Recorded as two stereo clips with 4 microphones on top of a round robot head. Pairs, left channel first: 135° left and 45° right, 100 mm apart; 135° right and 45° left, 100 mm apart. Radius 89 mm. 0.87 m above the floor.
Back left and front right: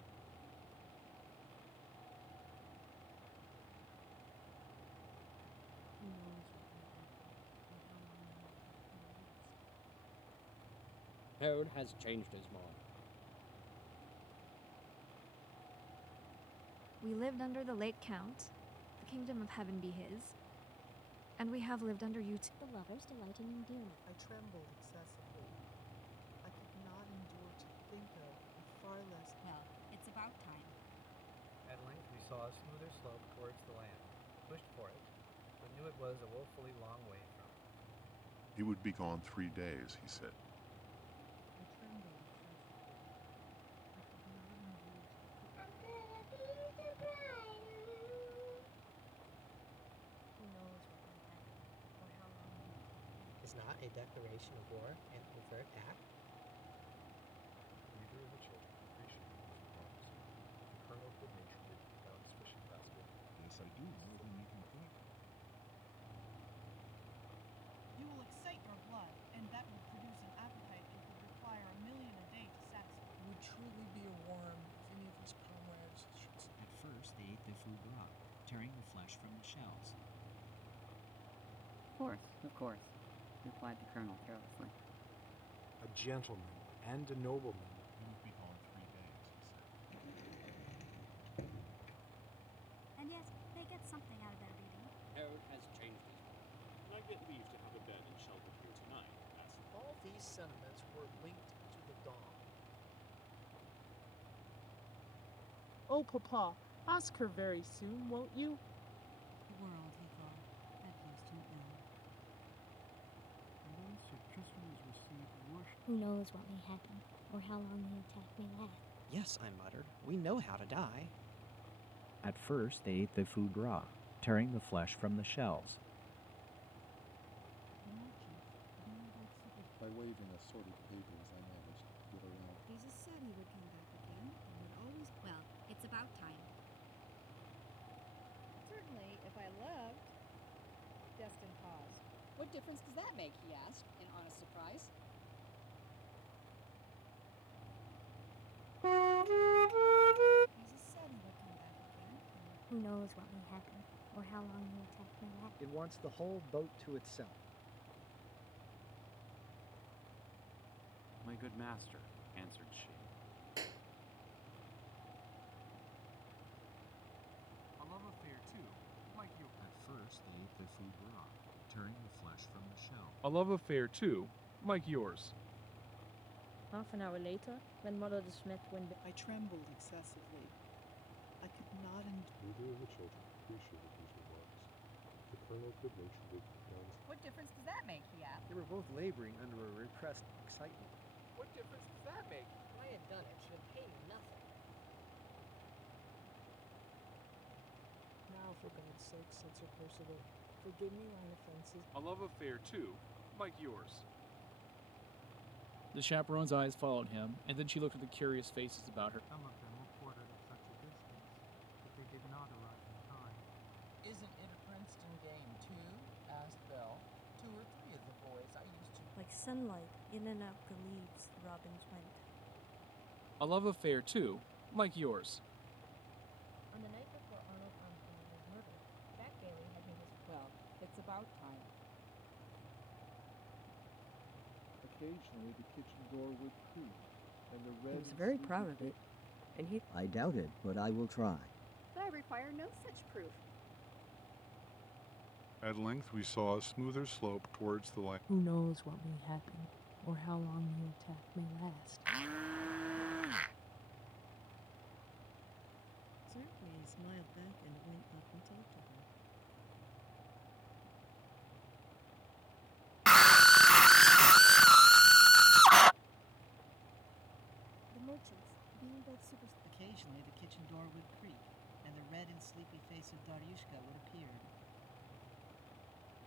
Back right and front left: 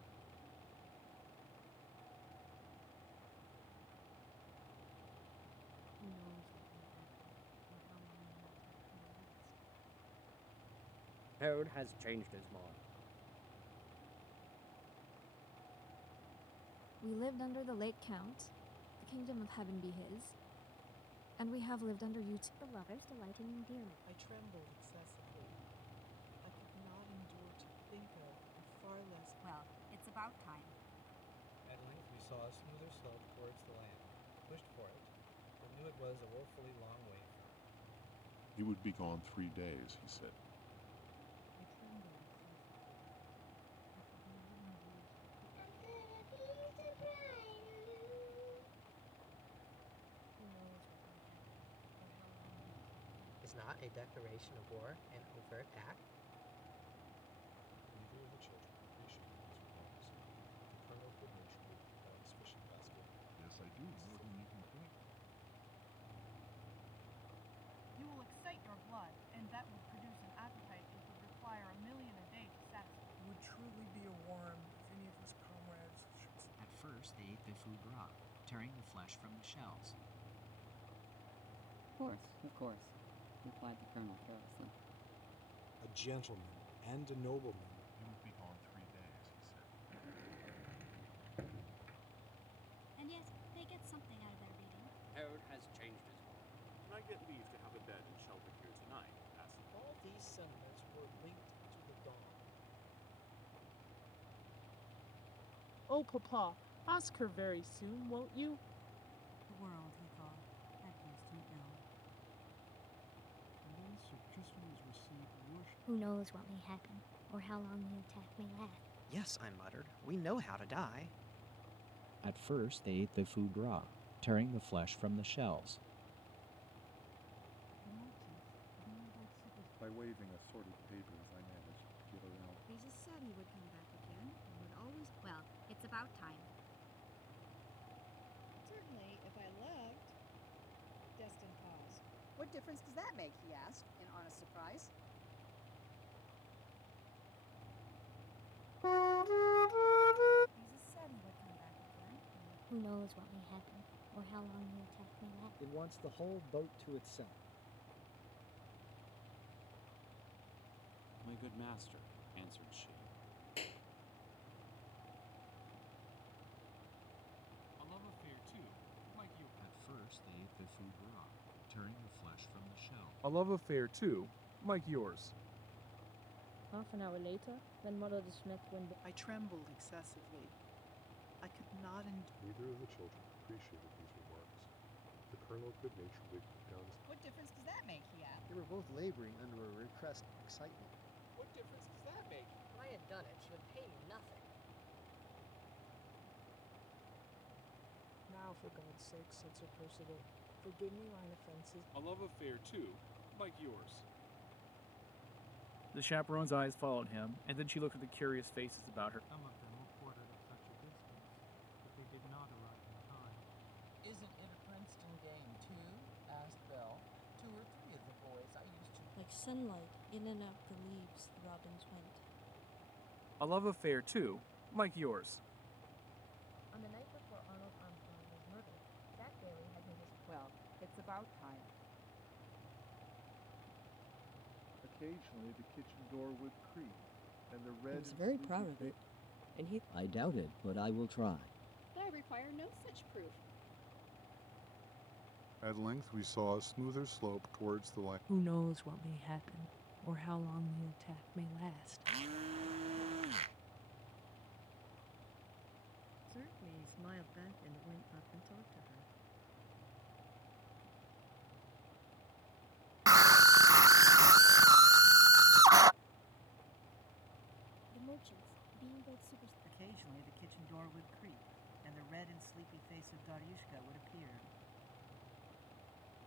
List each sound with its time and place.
6.0 s a woman speaking: 10° right
11.4 s a man speaking: 110° left
17.0 s a woman speaking: 125° right
22.6 s a woman speaking: 155° left
24.1 s a woman speaking: 80° left
29.4 s a woman speaking: 120° left
31.7 s a man speaking: 125° right
38.6 s a man speaking: 135° right
41.6 s a woman speaking: 135° right
45.6 s singing: 150° right
50.4 s a woman speaking: 50° left
53.4 s a man speaking: 35° right
57.9 s a man speaking: 155° right
63.4 s a man speaking: 125° left
68.0 s a woman speaking: 30° right
73.2 s a man speaking: 20° right
76.6 s a man speaking: 130° left
82.0 s a man speaking: 25° left
85.8 s a man speaking: 150° right
88.0 s a man speaking: 40° right
89.9 s a sliding door: 120° left
93.0 s a woman speaking: 160° right
95.1 s a man speaking: 40° right
96.9 s a man speaking: 115° left
99.7 s a man speaking: 135° right
105.9 s a woman speaking: straight behind
109.5 s a woman speaking: 65° right
113.6 s a man speaking: 155° right
115.9 s a woman speaking: 130° left
119.1 s a man speaking: 45° right
122.2 s a man speaking: 60° left
127.8 s a woman speaking: 75° right
129.8 s a man speaking: 155° left
132.7 s a woman speaking: 50° right
135.2 s a woman speaking: 50° right
138.7 s a woman speaking: 125° right
142.4 s a woman speaking: 165° left
148.8 s a flute: 80° right
150.6 s a woman speaking: 60° right
152.7 s a woman speaking: 70° left
155.6 s a man speaking: 145° right
161.2 s a man speaking: 155° right
163.6 s a clap: 105° right
167.8 s a man speaking: 110° right
169.6 s a man speaking: 175° right
173.2 s a man speaking: 25° left
176.7 s a woman speaking: 40° left
179.0 s a woman speaking: 130° left
182.4 s a man speaking: 140° left
187.1 s a woman speaking: 125° right
188.5 s a man speaking: 105° right
191.4 s a woman speaking: 120° right
192.7 s a man speaking: 40° right
198.3 s a woman speaking: 45° right
201.9 s a man speaking: 130° right
205.9 s a man speaking: 65° right
209.3 s a man speaking: 175° right
214.0 s a woman speaking: straight ahead
219.2 s a woman speaking: 160° right
223.4 s a man speaking: 15° right
226.7 s a woman speaking: 75° right
230.3 s a woman speaking: 25° right
234.8 s a man speaking: 125° left
237.9 s a woman speaking: 25° left
239.9 s a man speaking: 170° right
241.9 s a woman speaking: 115° right
245.6 s a man speaking: 55° left
248.3 s a woman speaking: 135° left
252.1 s a blender: 30° left
256.3 s a woman speaking: 125° left
263.1 s a scream: 50° left
267.9 s a woman speaking: 110° right
269.6 s a man speaking: 25° right